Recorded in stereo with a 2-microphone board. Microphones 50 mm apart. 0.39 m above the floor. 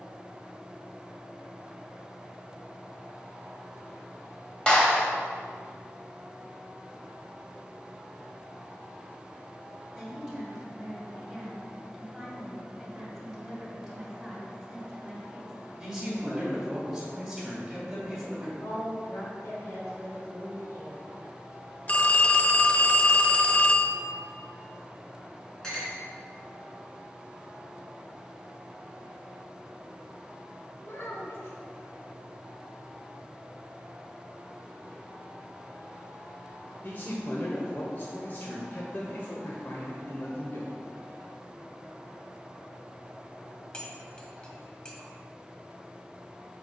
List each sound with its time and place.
4.7 s a clap: 20° left (ahead or behind), 2 m
9.9 s a woman speaking: 5° right (ahead or behind), 2.5 m
15.8 s a man speaking: 10° right (ahead or behind), 2.5 m
18.6 s a woman speaking: 50° left (ahead or behind), 1.9 m
21.9 s a phone ringing: 30° left (ahead or behind), 0.6 m
25.6 s a clink: 10° left (ahead or behind), 2.5 m
30.8 s a child speaking: 55° left (ahead or behind), 2.5 m
36.8 s a man speaking: 45° left (ahead or behind), 1.0 m
43.7 s cutlery clinking: 15° left (ahead or behind), 1.2 m